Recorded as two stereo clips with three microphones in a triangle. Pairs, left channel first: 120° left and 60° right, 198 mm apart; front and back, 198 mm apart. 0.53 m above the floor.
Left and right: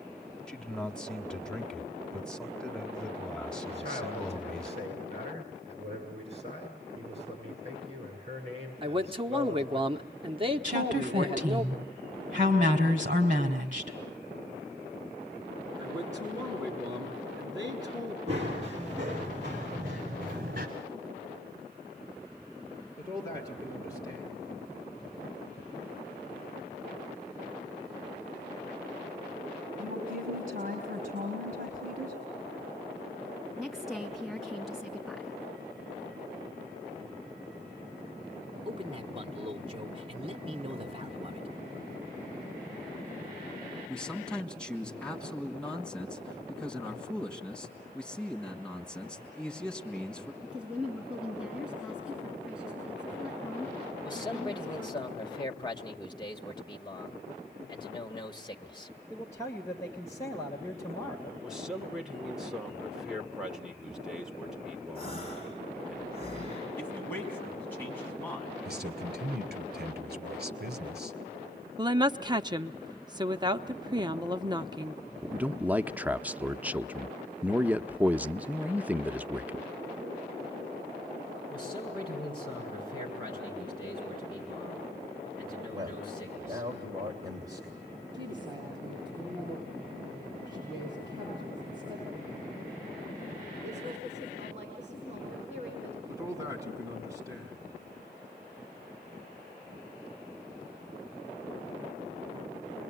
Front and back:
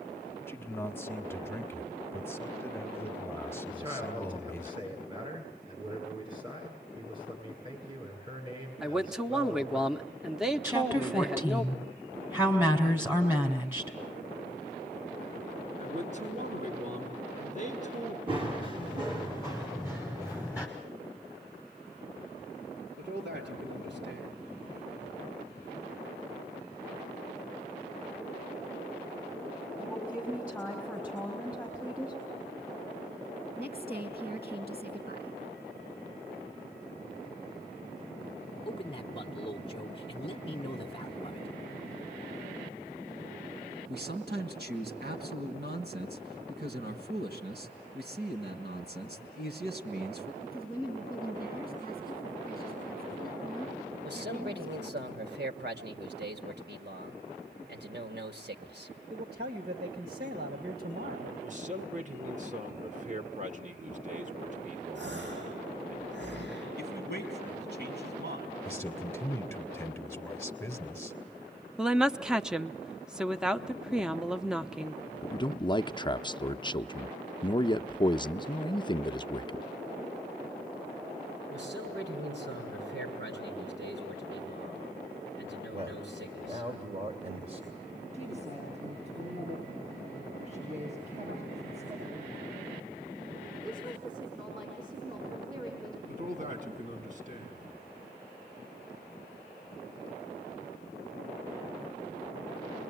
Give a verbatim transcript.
She did not seem to drink it, but sucked it out of the glass as a symbol of his. Whatever we decide, we will still be thank you in her name. I went to one wigwam, and they told Chapter me fourteen. They had no... How matters are managed. I went to one wigwam, and they told me... But all that you can understand. Give me time for atonement, I pleaded. Next day, Pierre came to say goodbye. Open that bundle, old Joe, and let me know the value of it. We sometimes choose absolute nonsense because in our foolishness, we see in that nonsense the easiest means for... Because women were holding banners as if for the precious fruits of flatland. Was celebrated with some her fair progeny whose days were to be long, and to know no sickness. They will tell you that they can sail out of here tomorrow. Was celebrated with some her fair progeny whose days were to be long. If you wait for him to change his mind. He still continued to attend to his wife's business. Well, I must catch him, so without the preamble of knocking. We don't like traps, Lord Chiltern, nor yet poisons, nor anything that is wicked. Was celebrated with some her fair progeny whose days were to be long, and to know well, no sickness. Now you are in the sea. He decided to remove it. She raised a carriage instead. This was the signal, like the signal from Clearington. But all that you can understand.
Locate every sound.
0.5 s a man speaking: 45° left, 1.3 m
3.7 s a man speaking: 115° right, 9 m
8.8 s a man speaking: 95° right, 1.0 m
10.6 s a woman speaking: 100° right, 4.5 m
15.8 s a man speaking: 130° right, 7 m
18.3 s running footsteps: 115° right, 5.5 m; by 20.7 s 100° right, 5 m
23.0 s a man speaking: 170° right, 7.5 m
29.8 s a woman speaking: 100° right, 4 m
33.6 s a woman speaking: 150° right, 5.5 m
38.6 s a man speaking: 30° right, 0.8 m
43.9 s a man speaking: 155° right, 4 m
50.4 s a woman speaking: 145° right, 8 m
54.0 s a man speaking: straight behind, 2.0 m
59.1 s a man speaking: 170° right, 2.5 m
61.4 s a man speaking: 145° right, 1.6 m
65.0 s a gasp: 175° left, 9 m
66.8 s a man speaking: 160° right, 5.5 m
68.7 s a man speaking: 80° right, 2.5 m
71.8 s a woman speaking: 100° right, 0.7 m
75.2 s a man speaking: 10° left, 0.6 m
81.5 s a man speaking: 175° right, 7 m
85.7 s a man speaking: 130° right, 2.5 m
88.1 s a woman speaking: 125° right, 8 m
93.6 s a woman speaking: 110° right, 5 m
96.1 s a man speaking: 135° right, 5 m